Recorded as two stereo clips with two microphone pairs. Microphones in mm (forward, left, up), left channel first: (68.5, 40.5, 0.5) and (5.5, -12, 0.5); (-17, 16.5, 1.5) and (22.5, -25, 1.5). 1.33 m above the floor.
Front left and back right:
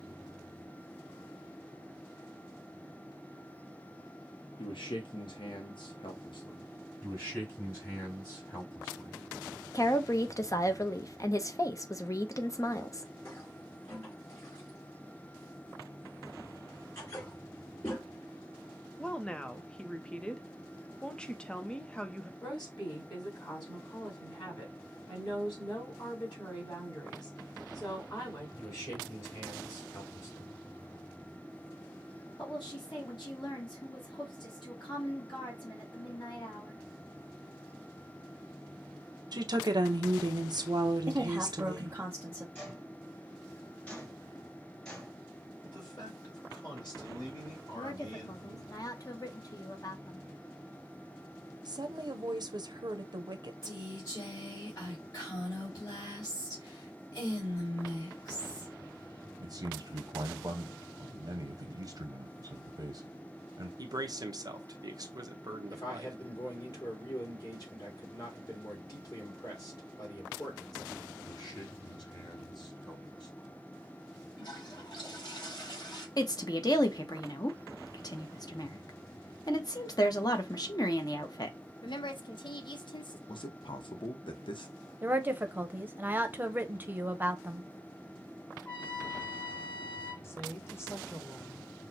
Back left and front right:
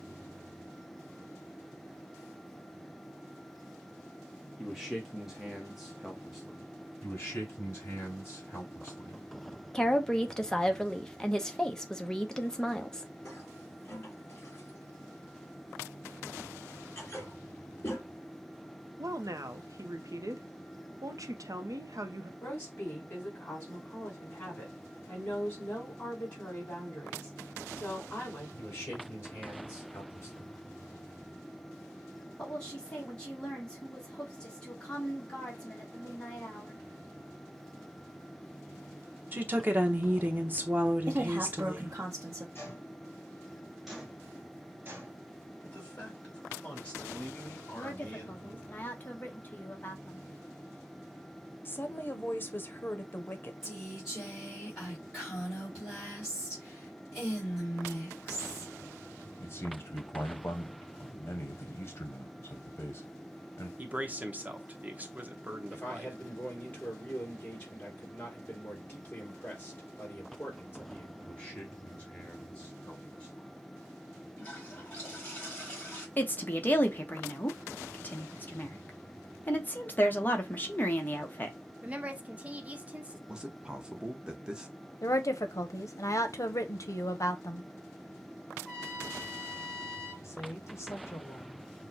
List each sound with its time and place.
4.6 s a man speaking: 40° left, 0.8 m
7.0 s a man speaking: 80° left, 4 m
9.7 s a woman speaking: 55° left, 0.6 m
13.2 s a toilet flushing: 90° left, 4 m
19.0 s a woman speaking: 35° right, 0.6 m
22.4 s a woman speaking: 70° left, 3.5 m
28.6 s a man speaking: 85° left, 4 m
32.4 s a woman speaking: 60° left, 2.5 m
39.3 s a woman speaking: 105° right, 0.8 m
41.1 s a woman speaking: 80° right, 1.0 m
42.5 s footsteps: 100° left, 1.8 m; by 45.2 s 40° right, 1.7 m
45.6 s a man speaking: 70° left, 3.5 m
47.8 s a woman speaking: 75° left, 0.9 m
51.6 s a woman speaking: 175° right, 0.6 m
53.6 s a woman speaking: 85° left, 2.5 m
59.4 s a man speaking: straight behind, 0.6 m
63.8 s a man speaking: 105° right, 0.7 m
65.7 s a man speaking: 75° left, 2 m
71.2 s a man speaking: 65° left, 3.5 m
74.4 s a toilet flushing: 70° left, 3.5 m
76.2 s a woman speaking: 75° left, 0.9 m
81.8 s a woman speaking: 20° left, 0.8 m
83.3 s a man speaking: 30° left, 0.8 m
85.0 s a woman speaking: 150° left, 0.7 m
88.7 s a trumpet: 70° left, 1.2 m
90.2 s a woman speaking: 95° left, 1.1 m